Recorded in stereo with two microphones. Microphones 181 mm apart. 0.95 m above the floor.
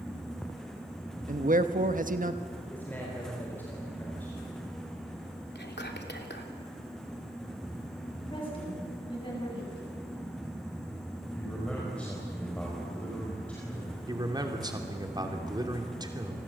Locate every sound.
1.3 s a man speaking: 50° right (ahead or behind), 1.3 m
2.7 s a man speaking: 10° left (ahead or behind), 4.5 m
5.5 s whispering: 70° left (ahead or behind), 3 m
8.3 s a woman speaking: 30° left (ahead or behind), 9.5 m
11.4 s a man speaking: 5° left (ahead or behind), 5 m
14.1 s a man speaking: 20° right (ahead or behind), 3 m